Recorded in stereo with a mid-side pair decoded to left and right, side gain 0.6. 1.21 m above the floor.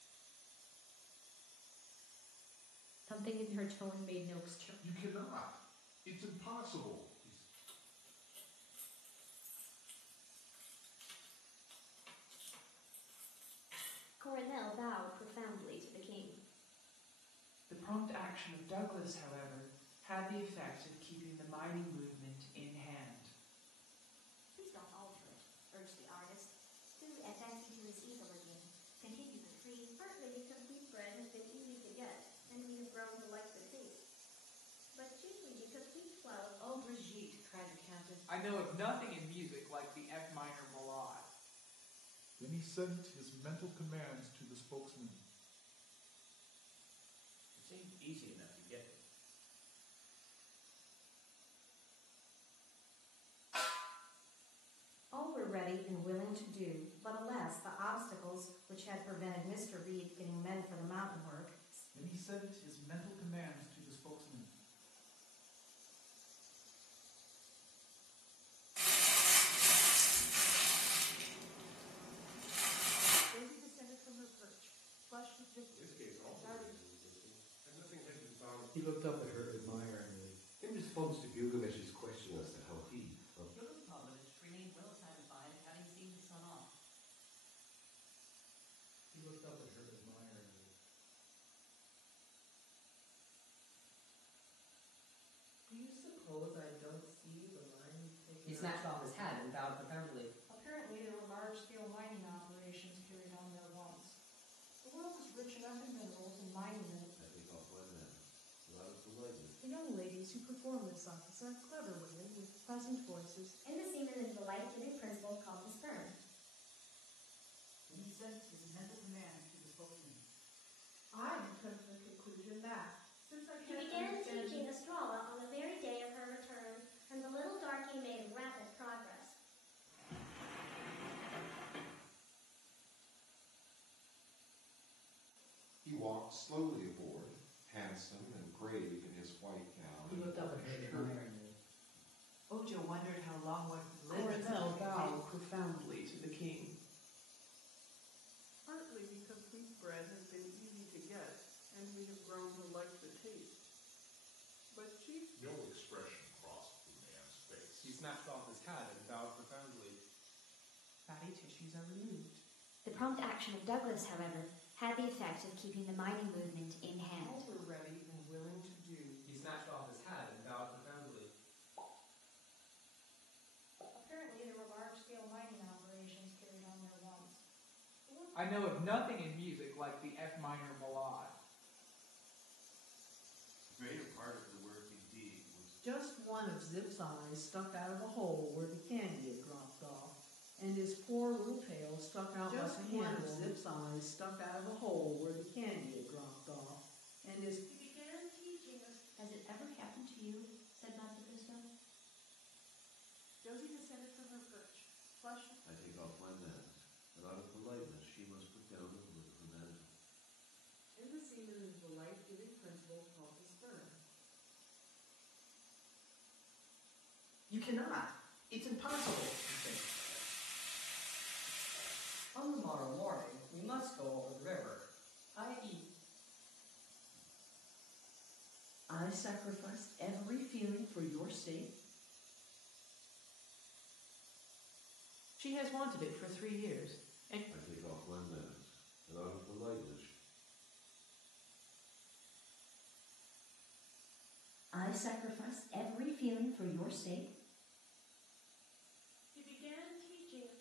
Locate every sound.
3.1 s a woman speaking: 20° right, 0.6 m; by 4.7 s 55° left, 0.8 m
4.8 s a man speaking: 45° left, 0.7 m
7.5 s keys jangling: 10° right, 0.6 m
14.2 s a woman speaking: 65° left, 0.6 m
17.7 s a woman speaking: 45° left, 0.9 m
24.6 s a woman speaking: 60° left, 0.8 m
30.0 s a woman speaking: 65° left, 0.7 m
36.6 s a woman speaking: 25° left, 1.0 m
38.3 s a woman speaking: 25° left, 0.7 m
42.4 s a man speaking: 15° right, 0.5 m
47.6 s a man speaking: 65° right, 0.6 m
53.5 s a snare drum: 20° left, 0.6 m
55.1 s a woman speaking: 15° left, 0.9 m
61.9 s a man speaking: 20° left, 1.1 m
68.8 s crumpling: 25° right, 0.6 m
73.3 s a woman speaking: 5° left, 0.6 m
75.7 s a man speaking: 40° left, 0.8 m
78.7 s a man speaking: 70° right, 0.5 m
80.6 s a man speaking: 25° left, 0.8 m
83.5 s a man speaking: 20° left, 1.1 m
89.1 s a man speaking: 60° left, 0.9 m
95.7 s a woman speaking: 60° left, 1.0 m
98.5 s a man speaking: 30° right, 0.6 m
100.5 s a woman speaking: 20° left, 1.1 m
107.2 s a man speaking: 40° left, 0.8 m
109.6 s a woman speaking: 30° right, 0.6 m
113.7 s a woman speaking: 35° left, 1.0 m
117.9 s a man speaking: 10° left, 1.1 m
121.1 s a woman speaking: 55° left, 0.9 m
123.7 s a woman speaking: 40° left, 0.9 m
129.9 s a sliding door: 15° left, 0.5 m
135.8 s a man speaking: 65° right, 0.7 m
140.1 s a man speaking: 50° left, 0.8 m
142.5 s a woman speaking: 65° left, 0.8 m
144.1 s a woman speaking: 10° left, 0.8 m
148.7 s a woman speaking: 60° left, 0.5 m
155.4 s a man speaking: 65° left, 0.8 m
157.8 s a man speaking: 35° right, 0.6 m
161.1 s a woman speaking: 30° right, 0.6 m
162.9 s a woman speaking: 55° left, 0.5 m
167.2 s a woman speaking: 35° left, 0.9 m
169.2 s a man speaking: 65° left, 0.9 m
171.8 s a pop: 15° left, 0.9 m
173.9 s a woman speaking: 20° left, 1.0 m
178.3 s a woman speaking: 10° left, 0.5 m
183.7 s a man speaking: 15° left, 1.1 m
185.8 s a woman speaking: 40° right, 0.6 m
192.5 s a woman speaking: 60° left, 0.6 m
197.7 s a woman speaking: 30° left, 1.1 m
199.2 s a woman speaking: 55° left, 0.7 m
203.4 s a woman speaking: 25° left, 0.7 m
205.7 s a man speaking: 55° left, 0.6 m
211.0 s a woman speaking: 70° right, 0.5 m
217.5 s a man speaking: 60° left, 0.9 m
218.9 s frying: 10° left, 0.8 m
222.3 s a man speaking: 50° left, 0.9 m
228.9 s a woman speaking: 45° left, 0.6 m
235.4 s a woman speaking: 55° left, 0.5 m
237.5 s a man speaking: 25° left, 0.8 m
244.7 s a woman speaking: 15° left, 1.1 m
249.3 s a woman speaking: 15° left, 0.8 m